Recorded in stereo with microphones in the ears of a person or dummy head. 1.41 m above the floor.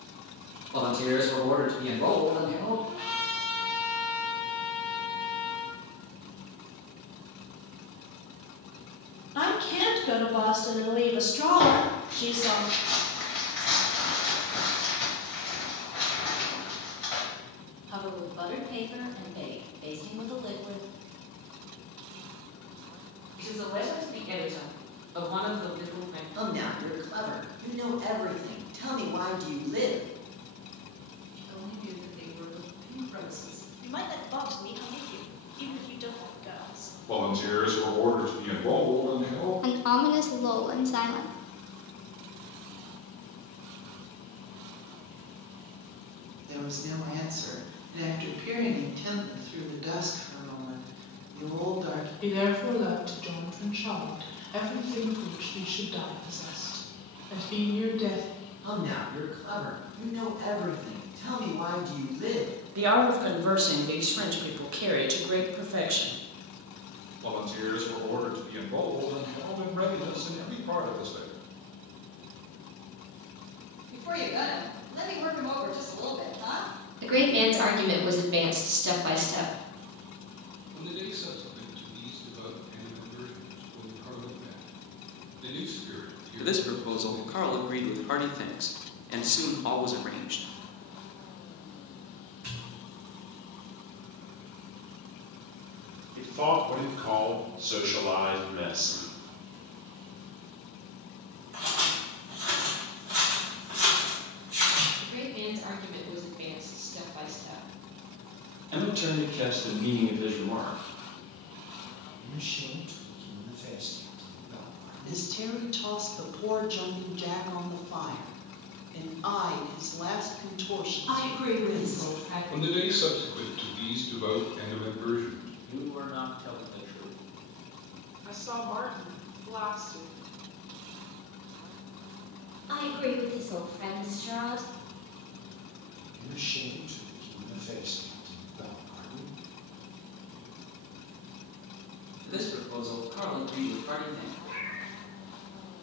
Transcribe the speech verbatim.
Volunteers were ordered to be enrolled and help. I can't go to Boston and leave Estralla, she sobbed. Cover with buttered paper and bake, basting with a liquid. It is a letter to the editor of one of the little men. Oh, now you're clever. You know everything. Tell me, why do you live? If you only knew that they were little pink roses. You might let Bob's me come with you, even if you don't like girls. Volunteers were ordered to be enrolled and help. An ominous lull and silence. There was no answer, and after peering intently through the dusk for a moment, the old dark... He therefore left to Jonathan Child everything of which he should die possessed, and be near death. Oh, now you're clever. You know everything. Tell me, why do you live? The art of conversing these French people carry to great perfection. Volunteers were ordered to be enrolled and held in readiness in every part of the state. Before you gun him, let me work him over just a little bit, huh? The great man's argument was advanced step by step. When the day subsequent to these devout and conversions when Carlo met, the new spirit appeared. For this proposal, Carl agreed with hearty thanks, and soon all was arranged. He fought what he called socialized medicine. The great man's argument was advanced step by step. Emma turned to catch the meaning of his remark. Michelle took him in the face, Captain. Well, Miss Terry tossed the poor jumping jack on the fire and eyed his last contortions. I agree with you both. On the day subsequent to these devout and conversions, you were not telling the truth. I saw Martin blasted. I agree with this old friend, Mister Child. You're ashamed to look him in the face, Captain. Well, Martin. For this proposal, Carl agreed with hearty thanks.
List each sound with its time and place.
0.7 s a man speaking: 70° right (ahead or behind), 1.6 m
2.9 s a trumpet: 15° right (ahead or behind), 0.8 m
9.3 s a woman speaking: 45° left (ahead or behind), 0.8 m
11.6 s tearing paper: 10° left (ahead or behind), 1.7 m
17.9 s a woman speaking: 60° right (ahead or behind), 1.2 m
23.4 s a woman speaking: 55° right (ahead or behind), 1.6 m
26.4 s a man speaking: 65° right (ahead or behind), 0.7 m
31.4 s a woman speaking: 80° right, 1.4 m
33.8 s a woman speaking: 50° left (ahead or behind), 0.7 m
37.1 s a man speaking: 30° left (ahead or behind), 0.9 m
39.6 s a woman speaking: 75° left (ahead or behind), 0.5 m
46.5 s a woman speaking: 55° right (ahead or behind), 0.9 m
52.2 s a woman speaking: 10° left (ahead or behind), 1.6 m
58.6 s a man speaking: 60° right (ahead or behind), 1.9 m
62.8 s a woman speaking: 70° right (ahead or behind), 0.5 m
67.2 s a man speaking: 60° right (ahead or behind), 0.6 m
73.9 s a woman speaking: 55° right (ahead or behind), 1.2 m
77.0 s a woman speaking: 65° right (ahead or behind), 0.7 m
80.7 s a man speaking: 25° right (ahead or behind), 1.5 m
86.4 s a man speaking: 50° left (ahead or behind), 0.6 m
92.4 s a pop: 50° right (ahead or behind), 0.8 m
96.2 s a man speaking: 45° right (ahead or behind), 1.1 m
101.5 s scissors: 50° right (ahead or behind), 1.7 m
105.0 s a woman speaking: 30° right (ahead or behind), 0.6 m
108.7 s a man speaking: 40° right (ahead or behind), 1.0 m
112.2 s a man speaking: 60° right (ahead or behind), 1.9 m
115.0 s a woman speaking: 75° left (ahead or behind), 1.0 m
121.1 s a woman speaking: 60° right (ahead or behind), 1.9 m
122.5 s a man speaking: 40° left (ahead or behind), 0.9 m
125.7 s a man speaking: 65° left (ahead or behind), 0.8 m
128.2 s a woman speaking: 20° right (ahead or behind), 0.7 m
132.7 s a woman speaking: 25° right (ahead or behind), 0.8 m
136.1 s a man speaking: 45° right (ahead or behind), 1.4 m
142.2 s a man speaking: 80° right, 1.2 m
144.4 s a cat meowing: 45° right (ahead or behind), 1.8 m